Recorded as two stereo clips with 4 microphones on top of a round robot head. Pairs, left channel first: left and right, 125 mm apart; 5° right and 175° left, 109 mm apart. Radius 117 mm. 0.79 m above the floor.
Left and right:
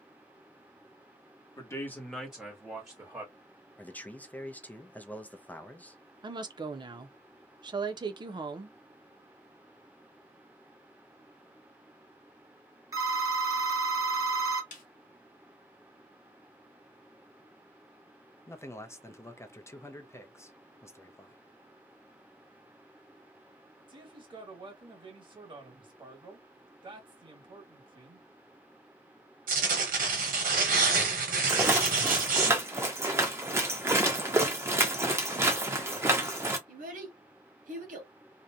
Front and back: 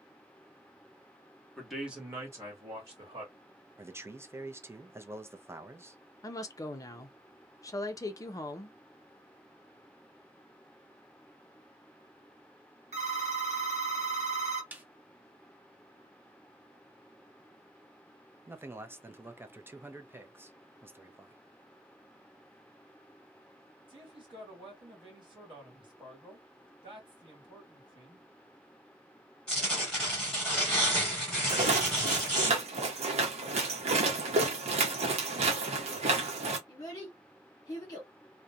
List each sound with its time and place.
1.6 s a man speaking: 75° left, 1.0 m; by 3.3 s 145° right, 1.6 m
3.8 s a man speaking: 150° left, 0.6 m
6.2 s a woman speaking: 50° right, 0.5 m
12.9 s a phone ringing: 155° right, 1.1 m
14.7 s a snare drum: 105° left, 0.6 m
18.5 s a man speaking: 135° left, 0.6 m
23.9 s a man speaking: 140° right, 1.6 m
29.5 s tearing paper: 85° right, 1.4 m
31.5 s a rattle: 160° right, 0.9 m
36.7 s a child speaking: 65° right, 1.0 m